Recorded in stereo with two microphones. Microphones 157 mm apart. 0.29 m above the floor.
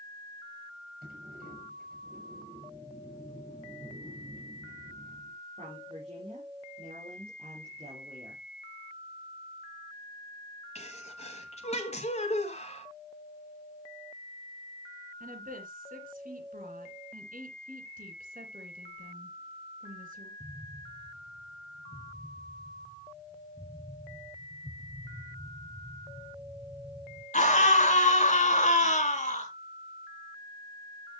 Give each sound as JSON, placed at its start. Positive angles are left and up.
{"t": 1.0, "sound": "a sliding door", "side_deg": -75, "distance_m": 6.0}
{"t": 5.6, "sound": "a woman speaking", "side_deg": -40, "distance_m": 5.5}
{"t": 10.8, "sound": "a sneeze", "side_deg": 45, "distance_m": 2.0}
{"t": 15.2, "sound": "a woman speaking", "side_deg": -65, "distance_m": 3.0}
{"t": 20.4, "sound": "an explosion", "side_deg": 10, "distance_m": 1.3}
{"t": 27.3, "sound": "a scream", "side_deg": 50, "distance_m": 3.0}